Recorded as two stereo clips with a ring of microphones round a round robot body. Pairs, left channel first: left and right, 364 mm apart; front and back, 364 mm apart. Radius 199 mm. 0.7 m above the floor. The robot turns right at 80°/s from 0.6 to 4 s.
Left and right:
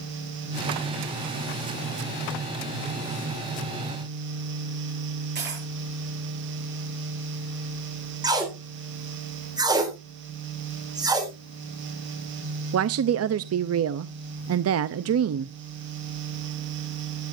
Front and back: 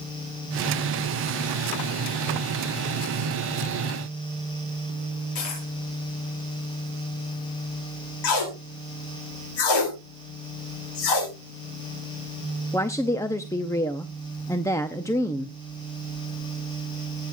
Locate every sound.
5.3 s a dropped coin: 30° right, 8.5 m
8.2 s tape being pulled: 10° right, 3.5 m
12.7 s a woman speaking: 75° right, 0.5 m